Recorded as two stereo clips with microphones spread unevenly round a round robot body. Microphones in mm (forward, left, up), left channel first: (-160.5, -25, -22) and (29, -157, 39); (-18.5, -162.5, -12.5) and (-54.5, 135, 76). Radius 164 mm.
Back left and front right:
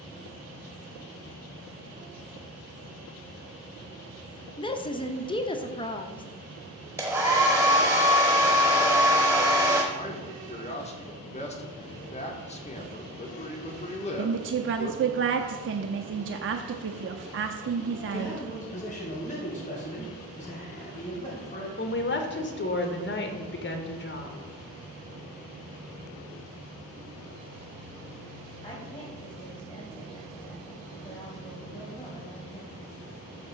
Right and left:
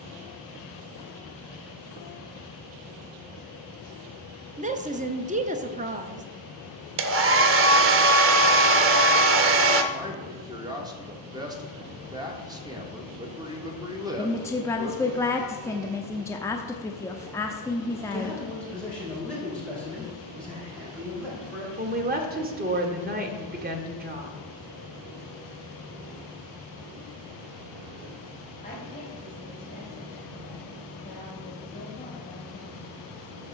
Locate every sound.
4.6 s a woman speaking: 175° left, 0.9 m
7.0 s a hair dryer: 45° left, 0.6 m
9.9 s a man speaking: 175° right, 1.7 m
14.2 s a woman speaking: 40° right, 0.7 m
18.1 s a man speaking: 165° right, 4 m
21.8 s a woman speaking: 165° left, 1.7 m
28.6 s a woman speaking: 150° right, 3.5 m